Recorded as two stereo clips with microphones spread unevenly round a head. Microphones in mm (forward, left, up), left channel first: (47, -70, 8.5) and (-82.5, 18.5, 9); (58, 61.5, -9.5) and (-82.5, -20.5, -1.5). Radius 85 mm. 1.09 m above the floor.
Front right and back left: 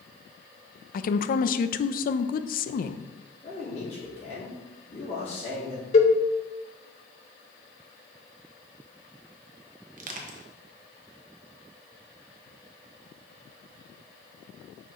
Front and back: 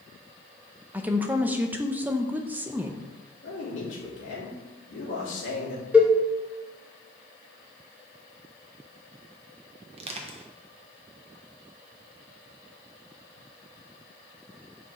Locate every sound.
0.9 s a woman speaking: 70° right, 0.5 m
3.4 s a man speaking: 20° left, 2.5 m
5.9 s a cowbell: 70° right, 0.9 m
10.0 s crushing: 165° left, 0.9 m